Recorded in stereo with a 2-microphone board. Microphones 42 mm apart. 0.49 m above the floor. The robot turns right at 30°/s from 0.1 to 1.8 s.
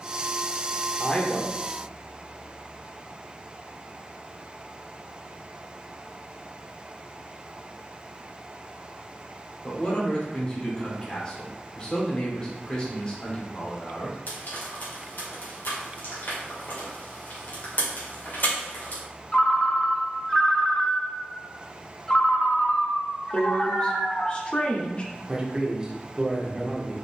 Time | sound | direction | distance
1.0 | a man speaking | 25° left (ahead or behind) | 1.0 m
9.6 | a man speaking | 25° left (ahead or behind) | 1.2 m
14.3 | frying | 50° left (ahead or behind) | 2.0 m
19.3 | a ringtone | 15° left (ahead or behind) | 0.5 m
23.3 | a woman speaking | 25° left (ahead or behind) | 0.7 m
25.3 | a man speaking | 20° right (ahead or behind) | 1.0 m